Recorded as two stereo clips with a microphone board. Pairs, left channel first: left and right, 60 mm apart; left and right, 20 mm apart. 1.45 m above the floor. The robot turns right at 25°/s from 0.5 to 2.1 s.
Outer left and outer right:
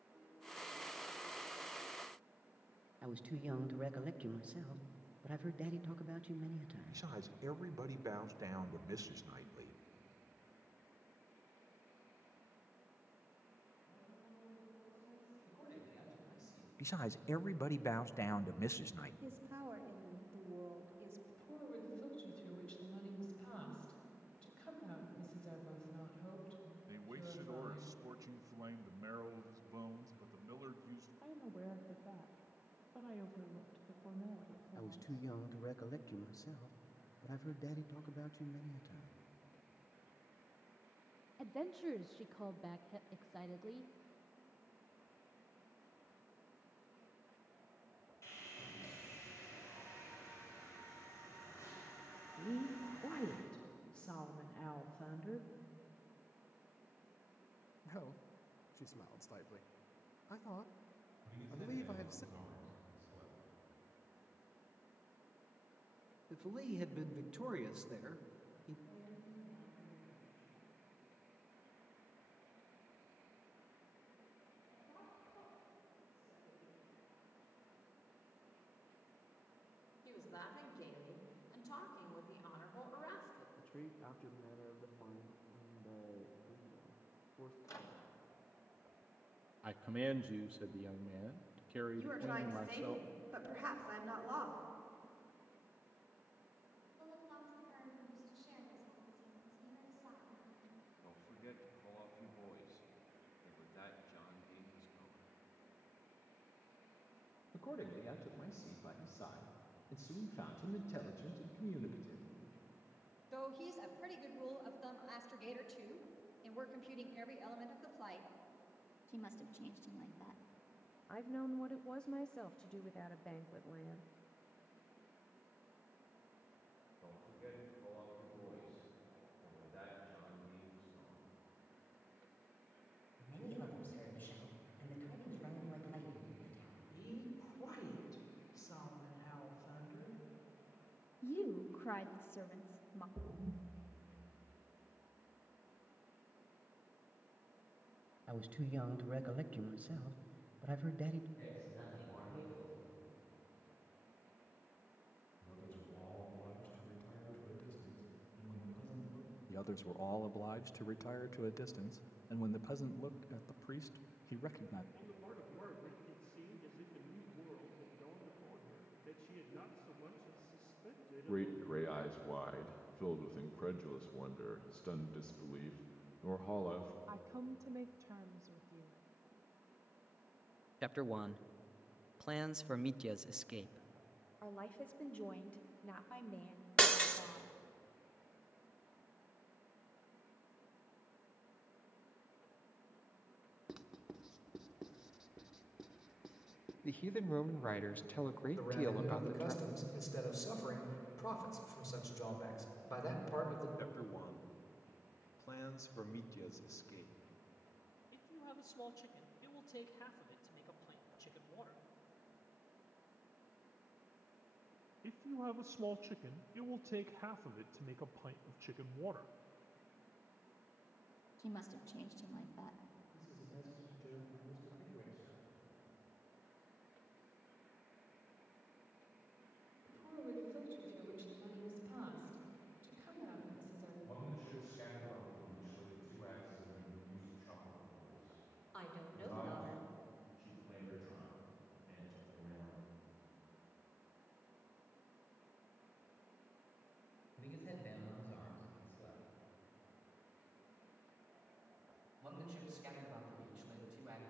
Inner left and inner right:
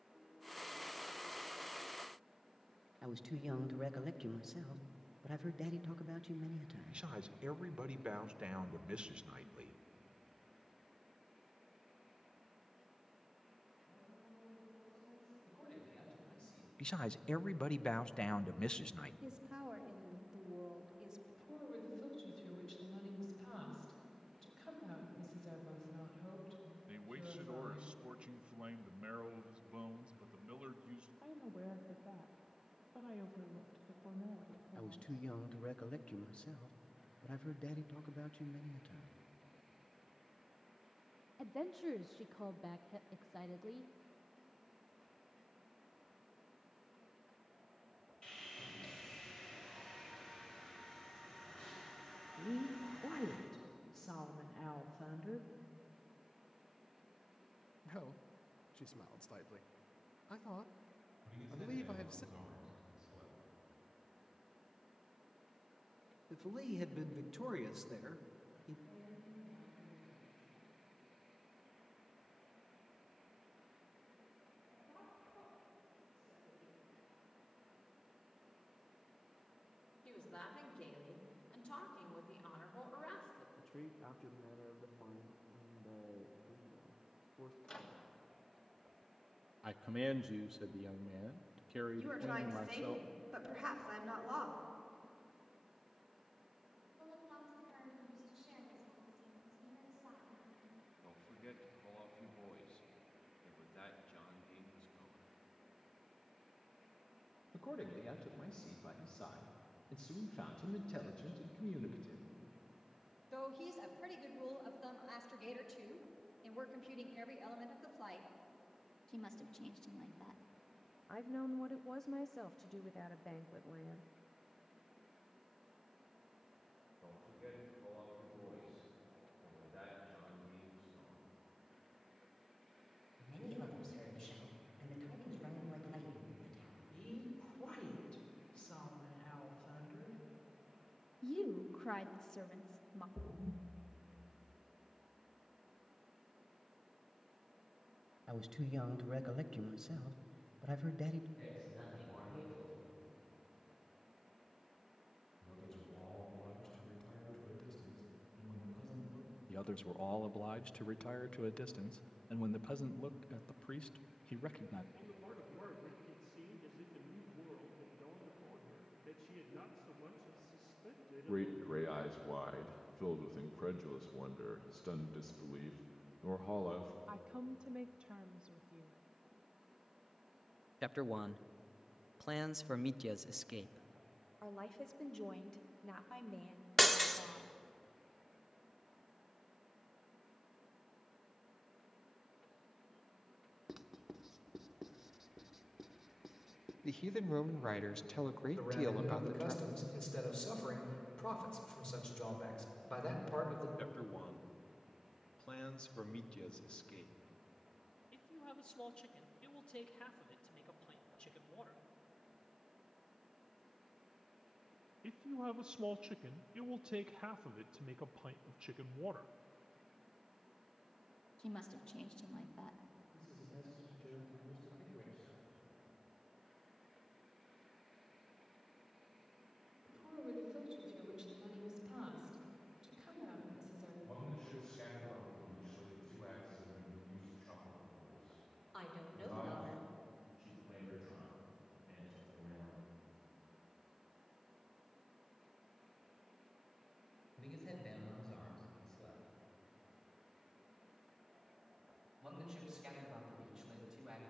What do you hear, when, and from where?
0.1 s a piano: 5° right (ahead or behind), 7 m
3.0 s a man speaking: 20° right (ahead or behind), 1.4 m
6.9 s a man speaking: 75° right (ahead or behind), 1.2 m
13.8 s a woman speaking: 45° left (ahead or behind), 8.5 m
15.5 s a man speaking: 85° left, 10 m
16.8 s a man speaking: 55° left (ahead or behind), 0.8 m
19.2 s a woman speaking: 40° right (ahead or behind), 2.5 m
21.3 s a woman speaking: 20° left (ahead or behind), 6.5 m
26.9 s a man speaking: 75° right (ahead or behind), 1.2 m
31.2 s a woman speaking: centre (ahead or behind), 1.5 m
34.8 s a man speaking: 75° left (ahead or behind), 1.1 m
41.4 s a woman speaking: centre (ahead or behind), 0.5 m
48.2 s sawing: 55° left (ahead or behind), 9 m
52.4 s a woman speaking: 20° left (ahead or behind), 1.7 m
57.9 s a man speaking: 55° left (ahead or behind), 0.7 m
61.2 s a man speaking: 30° right (ahead or behind), 9 m
66.3 s a man speaking: 15° right (ahead or behind), 1.7 m
68.9 s a woman speaking: 75° left (ahead or behind), 9.5 m
74.7 s a woman speaking: 50° left (ahead or behind), 4.5 m
80.0 s a woman speaking: 90° left, 4 m
83.6 s a man speaking: 20° left (ahead or behind), 1.3 m
87.6 s a microwave: 65° left (ahead or behind), 3 m
89.6 s a man speaking: 15° right (ahead or behind), 0.7 m
92.0 s a woman speaking: 25° right (ahead or behind), 4.5 m
97.0 s a woman speaking: centre (ahead or behind), 10 m
101.0 s a man speaking: 70° left (ahead or behind), 2.5 m
107.5 s a man speaking: 55° left (ahead or behind), 1.9 m
113.3 s a woman speaking: centre (ahead or behind), 3 m
119.1 s a woman speaking: 45° left (ahead or behind), 1.6 m
121.1 s a woman speaking: 15° left (ahead or behind), 0.7 m
127.0 s a man speaking: 15° left (ahead or behind), 5.5 m
133.2 s a man speaking: 30° left (ahead or behind), 7 m
136.9 s a woman speaking: 85° left, 6 m
141.2 s a woman speaking: 40° left (ahead or behind), 1.5 m
143.2 s a splash: 40° right (ahead or behind), 1.2 m
148.3 s a man speaking: 15° right (ahead or behind), 1.1 m
151.4 s a man speaking: 30° left (ahead or behind), 9.5 m
155.4 s a man speaking: 40° left (ahead or behind), 5.5 m
159.5 s a man speaking: 70° left (ahead or behind), 0.9 m
164.9 s a man speaking: 20° left (ahead or behind), 2.5 m
171.3 s a man speaking: 20° left (ahead or behind), 1.2 m
177.1 s a woman speaking: 60° right (ahead or behind), 0.7 m
180.8 s a man speaking: 15° right (ahead or behind), 0.6 m
184.4 s a woman speaking: 25° left (ahead or behind), 1.8 m
186.8 s breaking glass: 15° left (ahead or behind), 1.5 m
193.7 s writing: 10° right (ahead or behind), 1.0 m
196.8 s a man speaking: 30° left (ahead or behind), 1.2 m
198.6 s a man speaking: 70° left (ahead or behind), 5.5 m
203.8 s a man speaking: 65° left (ahead or behind), 2.0 m
208.1 s a man speaking: 80° left, 2.0 m
215.0 s a man speaking: 50° right (ahead or behind), 0.5 m
221.4 s a woman speaking: 65° left (ahead or behind), 2.5 m
223.1 s a man speaking: 80° left, 5 m
229.8 s a woman speaking: 30° right (ahead or behind), 9 m
234.0 s a man speaking: 65° left (ahead or behind), 7.5 m
238.7 s a woman speaking: 20° left (ahead or behind), 5.5 m
240.4 s a man speaking: centre (ahead or behind), 10 m
247.4 s a man speaking: 35° left (ahead or behind), 9 m
252.2 s a man speaking: 20° right (ahead or behind), 9.5 m